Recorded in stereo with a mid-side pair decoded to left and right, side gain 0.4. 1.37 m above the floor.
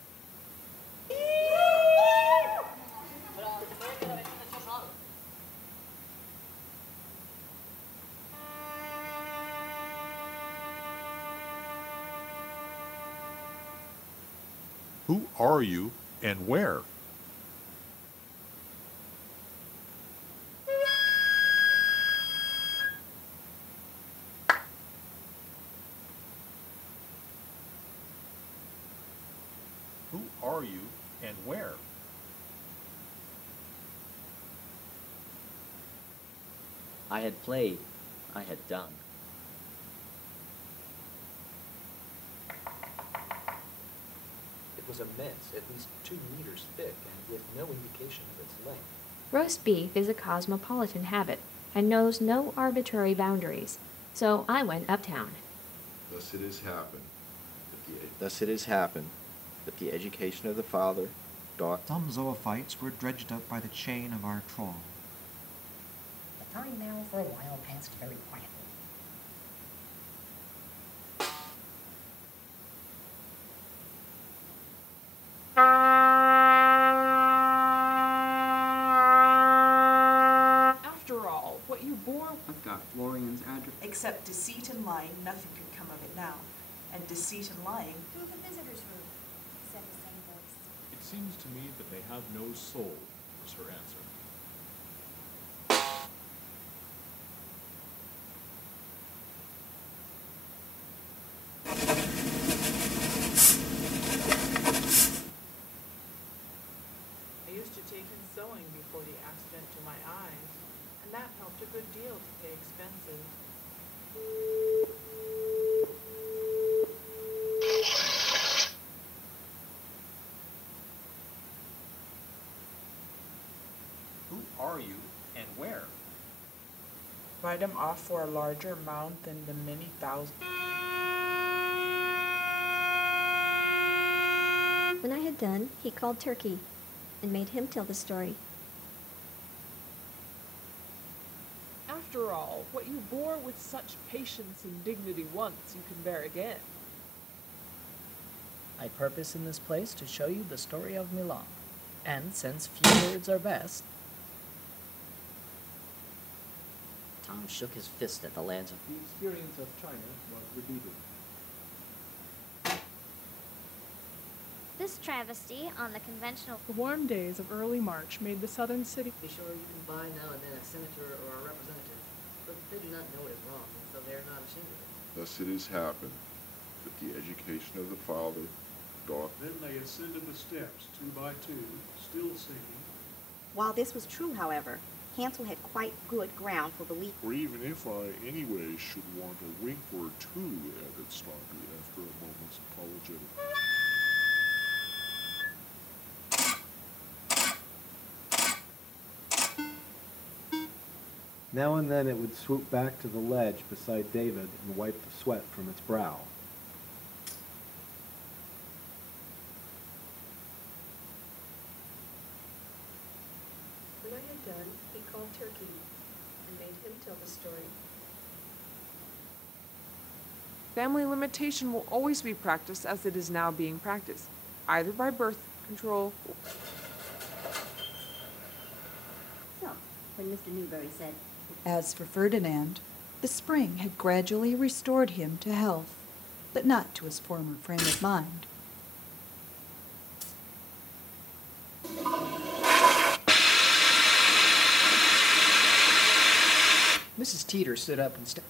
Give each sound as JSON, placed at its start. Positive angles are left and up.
{"t": 1.1, "sound": "a shout", "azimuth_deg": 70, "distance_m": 0.7}
{"t": 4.0, "sound": "a snare drum", "azimuth_deg": 65, "distance_m": 3.5}
{"t": 8.3, "sound": "a violin", "azimuth_deg": -5, "distance_m": 1.2}
{"t": 15.1, "sound": "a man speaking", "azimuth_deg": 25, "distance_m": 0.5}
{"t": 20.7, "sound": "a flute", "azimuth_deg": 55, "distance_m": 3.0}
{"t": 24.5, "sound": "a clap", "azimuth_deg": 50, "distance_m": 2.0}
{"t": 30.1, "sound": "a man speaking", "azimuth_deg": -15, "distance_m": 1.4}
{"t": 37.1, "sound": "a man speaking", "azimuth_deg": 25, "distance_m": 1.4}
{"t": 42.5, "sound": "knocking", "azimuth_deg": 65, "distance_m": 4.5}
{"t": 44.8, "sound": "a man speaking", "azimuth_deg": 65, "distance_m": 3.5}
{"t": 49.3, "sound": "a woman speaking", "azimuth_deg": 60, "distance_m": 1.1}
{"t": 56.1, "sound": "a man speaking", "azimuth_deg": 65, "distance_m": 5.0}
{"t": 58.2, "sound": "a man speaking", "azimuth_deg": 0, "distance_m": 1.2}
{"t": 61.9, "sound": "a man speaking", "azimuth_deg": -15, "distance_m": 1.8}
{"t": 66.4, "sound": "a man speaking", "azimuth_deg": 70, "distance_m": 5.0}
{"t": 71.2, "sound": "a snare drum", "azimuth_deg": 0, "distance_m": 1.2}
{"t": 75.6, "sound": "a trumpet", "azimuth_deg": 40, "distance_m": 2.0}
{"t": 80.8, "sound": "a woman speaking", "azimuth_deg": 70, "distance_m": 2.0}
{"t": 82.5, "sound": "a man speaking", "azimuth_deg": 55, "distance_m": 3.5}
{"t": 83.8, "sound": "a woman speaking", "azimuth_deg": 65, "distance_m": 4.5}
{"t": 88.1, "sound": "a woman speaking", "azimuth_deg": 60, "distance_m": 4.0}
{"t": 90.9, "sound": "a man speaking", "azimuth_deg": 55, "distance_m": 1.5}
{"t": 95.7, "sound": "a snare drum", "azimuth_deg": -55, "distance_m": 0.5}
{"t": 101.7, "sound": "writing", "azimuth_deg": 50, "distance_m": 1.8}
{"t": 107.5, "sound": "a woman speaking", "azimuth_deg": 70, "distance_m": 3.5}
{"t": 114.2, "sound": "an alarm", "azimuth_deg": 65, "distance_m": 3.0}
{"t": 117.6, "sound": "tearing paper", "azimuth_deg": 35, "distance_m": 2.0}
{"t": 124.3, "sound": "a man speaking", "azimuth_deg": 55, "distance_m": 3.0}
{"t": 127.4, "sound": "a woman speaking", "azimuth_deg": 45, "distance_m": 2.5}
{"t": 130.4, "sound": "a violin", "azimuth_deg": 60, "distance_m": 1.2}
{"t": 135.0, "sound": "a woman speaking", "azimuth_deg": 50, "distance_m": 1.2}
{"t": 141.9, "sound": "a woman speaking", "azimuth_deg": -50, "distance_m": 0.6}
{"t": 148.8, "sound": "a man speaking", "azimuth_deg": -20, "distance_m": 1.2}
{"t": 152.8, "sound": "a gunshot", "azimuth_deg": -10, "distance_m": 1.0}
{"t": 157.2, "sound": "a man speaking", "azimuth_deg": -5, "distance_m": 1.2}
{"t": 158.9, "sound": "a man speaking", "azimuth_deg": 65, "distance_m": 2.0}
{"t": 162.6, "sound": "knocking", "azimuth_deg": 55, "distance_m": 2.5}
{"t": 164.8, "sound": "a woman speaking", "azimuth_deg": 5, "distance_m": 1.2}
{"t": 166.7, "sound": "a woman speaking", "azimuth_deg": 60, "distance_m": 0.8}
{"t": 169.2, "sound": "a man speaking", "azimuth_deg": 70, "distance_m": 6.0}
{"t": 175.2, "sound": "a man speaking", "azimuth_deg": 35, "distance_m": 1.7}
{"t": 179.4, "sound": "a man speaking", "azimuth_deg": 70, "distance_m": 3.0}
{"t": 183.5, "sound": "a woman speaking", "azimuth_deg": 45, "distance_m": 1.8}
{"t": 187.2, "sound": "a man speaking", "azimuth_deg": 15, "distance_m": 1.4}
{"t": 193.4, "sound": "a flute", "azimuth_deg": 45, "distance_m": 0.6}
{"t": 196.3, "sound": "a camera shutter", "azimuth_deg": 60, "distance_m": 2.5}
{"t": 199.6, "sound": "a ringtone", "azimuth_deg": 40, "distance_m": 1.7}
{"t": 201.5, "sound": "a man speaking", "azimuth_deg": 15, "distance_m": 1.1}
{"t": 207.3, "sound": "a dropped coin", "azimuth_deg": 65, "distance_m": 5.5}
{"t": 214.0, "sound": "a woman speaking", "azimuth_deg": 65, "distance_m": 4.0}
{"t": 220.8, "sound": "a woman speaking", "azimuth_deg": 0, "distance_m": 0.7}
{"t": 226.4, "sound": "a squeak", "azimuth_deg": 60, "distance_m": 2.5}
{"t": 229.6, "sound": "a woman speaking", "azimuth_deg": 65, "distance_m": 2.0}
{"t": 231.7, "sound": "a woman speaking", "azimuth_deg": 65, "distance_m": 1.1}
{"t": 237.8, "sound": "tearing paper", "azimuth_deg": 60, "distance_m": 4.0}
{"t": 240.2, "sound": "a dropped coin", "azimuth_deg": 50, "distance_m": 3.0}
{"t": 241.8, "sound": "a toilet flushing", "azimuth_deg": -20, "distance_m": 1.0}
{"t": 243.3, "sound": "a hiss", "azimuth_deg": 45, "distance_m": 3.0}
{"t": 247.2, "sound": "a man speaking", "azimuth_deg": 65, "distance_m": 1.6}